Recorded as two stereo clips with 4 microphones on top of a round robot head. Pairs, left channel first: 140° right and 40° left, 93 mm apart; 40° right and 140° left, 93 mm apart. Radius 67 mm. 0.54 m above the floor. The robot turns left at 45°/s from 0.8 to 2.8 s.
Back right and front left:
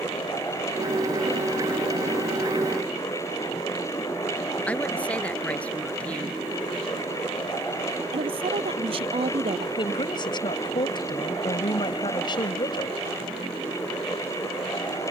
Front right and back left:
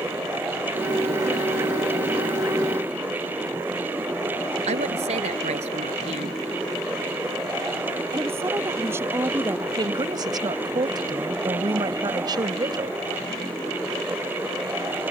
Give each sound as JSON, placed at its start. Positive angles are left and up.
{"t": 4.7, "sound": "a woman speaking", "azimuth_deg": 145}
{"t": 8.1, "sound": "a woman speaking", "azimuth_deg": 70}
{"t": 9.8, "sound": "a woman speaking", "azimuth_deg": -175}